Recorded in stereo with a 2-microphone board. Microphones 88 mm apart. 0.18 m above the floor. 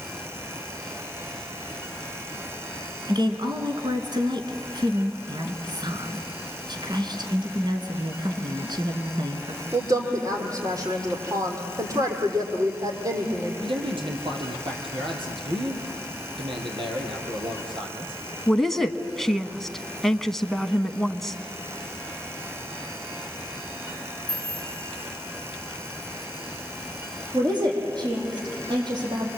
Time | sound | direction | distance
3.1 | a woman speaking | 55° right (ahead or behind) | 2.5 m
9.7 | a woman speaking | 40° right (ahead or behind) | 6 m
13.6 | a man speaking | 70° right (ahead or behind) | 4.5 m
18.5 | a woman speaking | 5° left (ahead or behind) | 1.2 m
24.3 | a chime | 55° right (ahead or behind) | 6 m
27.3 | a woman speaking | 55° right (ahead or behind) | 7 m